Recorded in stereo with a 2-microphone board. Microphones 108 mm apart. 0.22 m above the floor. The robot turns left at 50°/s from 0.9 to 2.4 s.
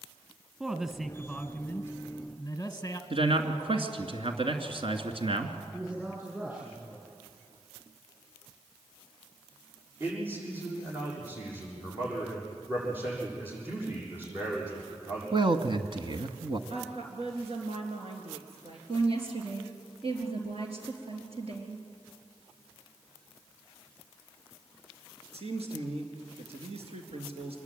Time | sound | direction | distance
0.6 | a woman speaking | 5° right (ahead or behind) | 1.2 m
3.1 | a man speaking | 60° right (ahead or behind) | 2.5 m
5.7 | a man speaking | 20° right (ahead or behind) | 6 m
10.0 | a man speaking | 20° right (ahead or behind) | 8.5 m
15.3 | a man speaking | 50° right (ahead or behind) | 1.5 m
16.7 | a woman speaking | 70° right (ahead or behind) | 4 m
18.9 | a woman speaking | 60° right (ahead or behind) | 4.5 m
25.3 | a man speaking | 70° right (ahead or behind) | 4 m